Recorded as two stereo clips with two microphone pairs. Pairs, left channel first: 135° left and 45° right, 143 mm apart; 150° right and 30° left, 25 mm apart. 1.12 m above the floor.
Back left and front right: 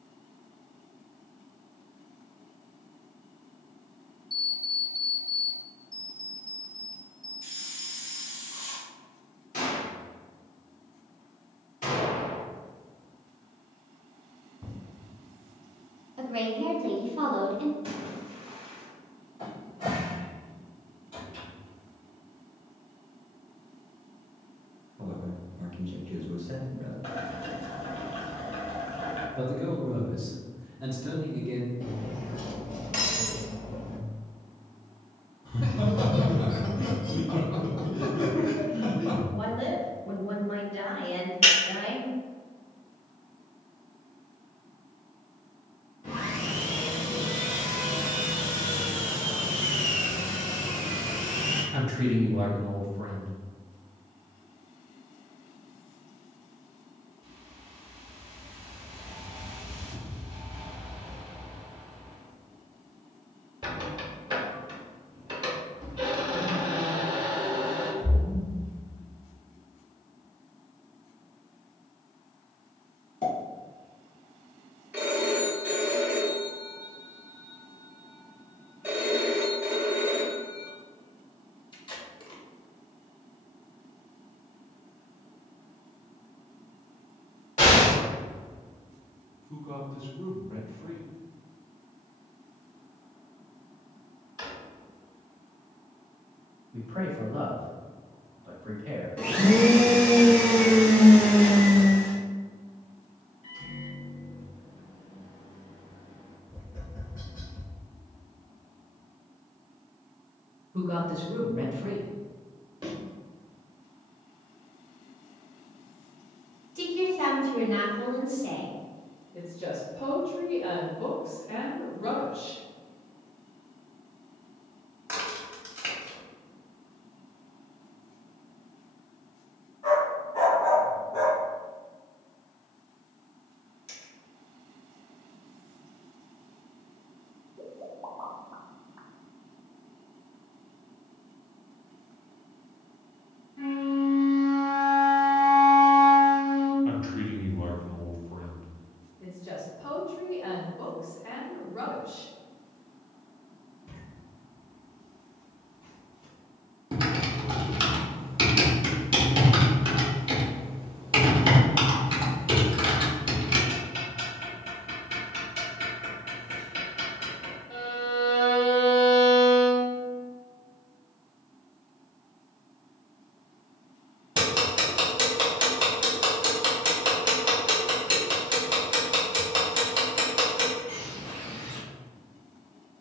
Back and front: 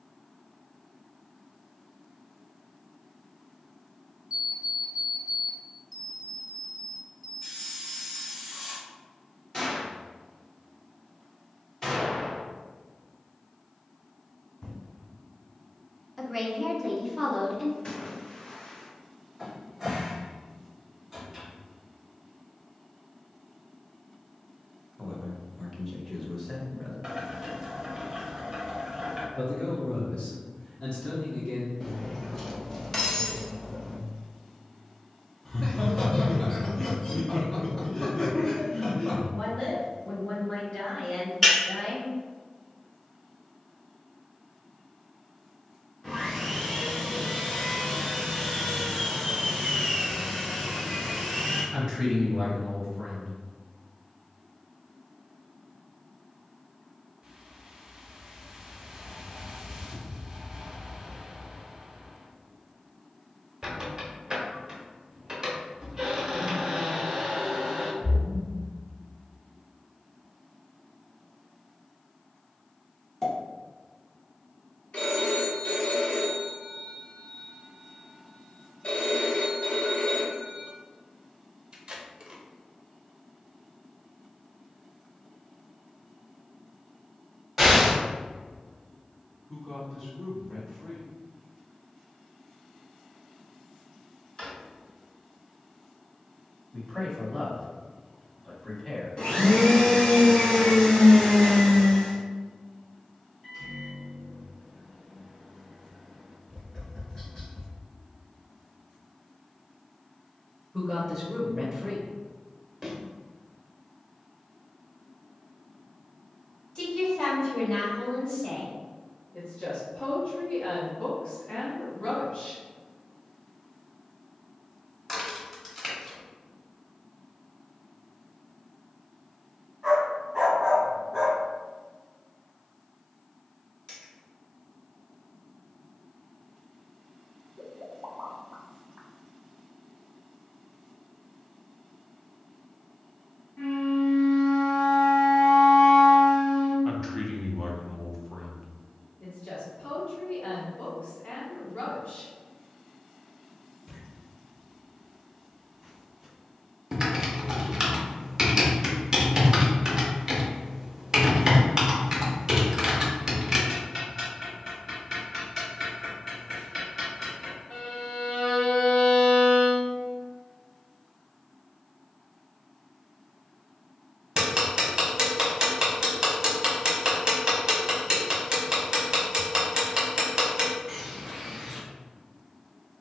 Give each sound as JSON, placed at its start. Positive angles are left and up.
{"t": 4.3, "sound": "an alarm clock", "azimuth_deg": -15, "distance_m": 0.9}
{"t": 5.9, "sound": "an alarm clock", "azimuth_deg": -55, "distance_m": 0.7}
{"t": 7.4, "sound": "a hiss", "azimuth_deg": 110, "distance_m": 1.9}
{"t": 9.5, "sound": "a gunshot", "azimuth_deg": 145, "distance_m": 1.8}
{"t": 14.6, "sound": "an explosion", "azimuth_deg": -100, "distance_m": 1.5}
{"t": 16.2, "sound": "a woman speaking", "azimuth_deg": -55, "distance_m": 0.7}
{"t": 17.8, "sound": "a splash", "azimuth_deg": -90, "distance_m": 0.7}
{"t": 19.4, "sound": "a cupboard door", "azimuth_deg": 105, "distance_m": 1.7}
{"t": 25.0, "sound": "a man speaking", "azimuth_deg": -65, "distance_m": 0.9}
{"t": 27.0, "sound": "boiling", "azimuth_deg": 95, "distance_m": 0.8}
{"t": 29.4, "sound": "a man speaking", "azimuth_deg": -110, "distance_m": 1.0}
{"t": 31.8, "sound": "cutlery clinking", "azimuth_deg": 135, "distance_m": 0.6}
{"t": 35.5, "sound": "laughter", "azimuth_deg": 150, "distance_m": 0.6}
{"t": 39.3, "sound": "a woman speaking", "azimuth_deg": 170, "distance_m": 1.4}
{"t": 41.4, "sound": "breaking glass", "azimuth_deg": 125, "distance_m": 1.2}
{"t": 46.0, "sound": "sawing", "azimuth_deg": 130, "distance_m": 1.2}
{"t": 51.7, "sound": "a man speaking", "azimuth_deg": -30, "distance_m": 1.2}
{"t": 57.2, "sound": "a whoosh", "azimuth_deg": -20, "distance_m": 1.0}
{"t": 63.6, "sound": "a squeak", "azimuth_deg": -25, "distance_m": 0.9}
{"t": 68.0, "sound": "a splash", "azimuth_deg": 120, "distance_m": 1.4}
{"t": 73.2, "sound": "a pop", "azimuth_deg": 135, "distance_m": 1.3}
{"t": 74.9, "sound": "a phone ringing", "azimuth_deg": -120, "distance_m": 0.9}
{"t": 81.7, "sound": "tape being pulled", "azimuth_deg": 80, "distance_m": 0.6}
{"t": 87.6, "sound": "an explosion", "azimuth_deg": 110, "distance_m": 1.4}
{"t": 89.5, "sound": "a woman speaking", "azimuth_deg": 135, "distance_m": 1.3}
{"t": 94.4, "sound": "a drawer", "azimuth_deg": -105, "distance_m": 1.2}
{"t": 96.7, "sound": "a man speaking", "azimuth_deg": -75, "distance_m": 1.1}
{"t": 99.2, "sound": "a blender", "azimuth_deg": -145, "distance_m": 0.8}
{"t": 103.4, "sound": "a microwave", "azimuth_deg": 125, "distance_m": 1.5}
{"t": 106.5, "sound": "tapping", "azimuth_deg": 135, "distance_m": 1.3}
{"t": 110.7, "sound": "a woman speaking", "azimuth_deg": -50, "distance_m": 1.0}
{"t": 112.8, "sound": "a thud", "azimuth_deg": -45, "distance_m": 0.9}
{"t": 116.8, "sound": "a woman speaking", "azimuth_deg": 155, "distance_m": 1.7}
{"t": 119.3, "sound": "a woman speaking", "azimuth_deg": 170, "distance_m": 0.8}
{"t": 125.1, "sound": "a crack", "azimuth_deg": -85, "distance_m": 1.0}
{"t": 129.8, "sound": "a dog barking", "azimuth_deg": 95, "distance_m": 1.2}
{"t": 133.9, "sound": "a dropped coin", "azimuth_deg": 160, "distance_m": 1.8}
{"t": 137.6, "sound": "a pop", "azimuth_deg": 20, "distance_m": 0.6}
{"t": 143.6, "sound": "a flute", "azimuth_deg": -165, "distance_m": 0.7}
{"t": 146.8, "sound": "a man speaking", "azimuth_deg": 130, "distance_m": 0.5}
{"t": 149.2, "sound": "a woman speaking", "azimuth_deg": -160, "distance_m": 0.8}
{"t": 153.9, "sound": "footsteps", "azimuth_deg": 170, "distance_m": 1.1}
{"t": 156.9, "sound": "typing on a keyboard", "azimuth_deg": -25, "distance_m": 0.7}
{"t": 163.7, "sound": "ticking", "azimuth_deg": 135, "distance_m": 1.8}
{"t": 167.7, "sound": "a violin", "azimuth_deg": -165, "distance_m": 1.2}
{"t": 174.4, "sound": "ticking", "azimuth_deg": -15, "distance_m": 1.0}
{"t": 180.9, "sound": "a bird", "azimuth_deg": 110, "distance_m": 2.0}